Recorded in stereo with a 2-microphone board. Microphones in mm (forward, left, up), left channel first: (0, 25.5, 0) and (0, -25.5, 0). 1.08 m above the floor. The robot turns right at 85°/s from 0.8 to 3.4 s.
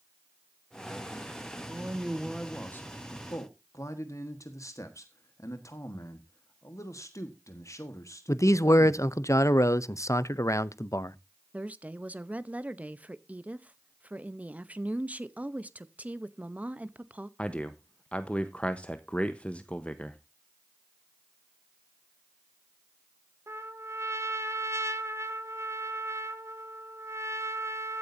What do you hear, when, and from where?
1.5 s a man speaking: 65° right, 1.5 m; by 9.1 s 90° left, 1.5 m
8.3 s a man speaking: 80° left, 0.6 m
11.5 s a woman speaking: 30° right (ahead or behind), 0.8 m
17.4 s a man speaking: 25° left (ahead or behind), 0.9 m
23.5 s a trumpet: 60° right (ahead or behind), 1.0 m